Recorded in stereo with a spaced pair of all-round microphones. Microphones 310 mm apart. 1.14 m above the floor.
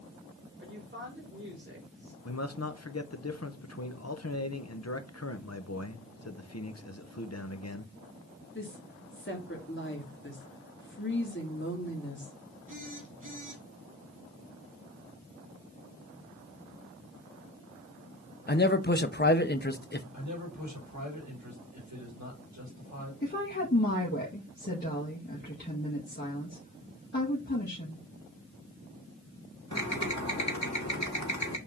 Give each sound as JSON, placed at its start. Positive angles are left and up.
{"t": 0.6, "sound": "a woman speaking", "side_deg": -35, "distance_m": 3.5}
{"t": 2.2, "sound": "a man speaking", "side_deg": 55, "distance_m": 0.8}
{"t": 8.6, "sound": "a woman speaking", "side_deg": 40, "distance_m": 2.0}
{"t": 12.7, "sound": "a phone buzzing", "side_deg": -80, "distance_m": 3.0}
{"t": 18.5, "sound": "a man speaking", "side_deg": 30, "distance_m": 0.7}
{"t": 20.1, "sound": "a man speaking", "side_deg": -60, "distance_m": 4.5}
{"t": 23.2, "sound": "a woman speaking", "side_deg": 35, "distance_m": 1.7}
{"t": 29.7, "sound": "typing on a keyboard", "side_deg": 60, "distance_m": 1.8}